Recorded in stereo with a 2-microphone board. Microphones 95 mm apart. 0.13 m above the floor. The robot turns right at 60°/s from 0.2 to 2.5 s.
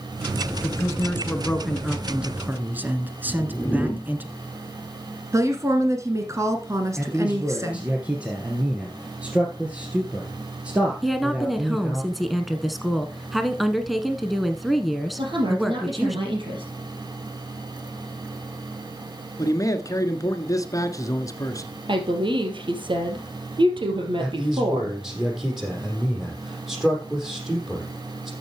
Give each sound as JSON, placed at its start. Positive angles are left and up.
{"t": 0.6, "sound": "a man speaking", "azimuth_deg": 105, "distance_m": 1.6}
{"t": 3.3, "sound": "a whoosh", "side_deg": 10, "distance_m": 4.0}
{"t": 5.3, "sound": "a woman speaking", "side_deg": -35, "distance_m": 1.4}
{"t": 7.0, "sound": "a man speaking", "side_deg": -15, "distance_m": 2.0}
{"t": 11.0, "sound": "a woman speaking", "side_deg": 0, "distance_m": 1.1}
{"t": 15.2, "sound": "a woman speaking", "side_deg": -65, "distance_m": 4.5}
{"t": 19.4, "sound": "a man speaking", "side_deg": 40, "distance_m": 1.4}
{"t": 21.9, "sound": "a woman speaking", "side_deg": -65, "distance_m": 3.0}
{"t": 24.2, "sound": "a man speaking", "side_deg": -5, "distance_m": 5.5}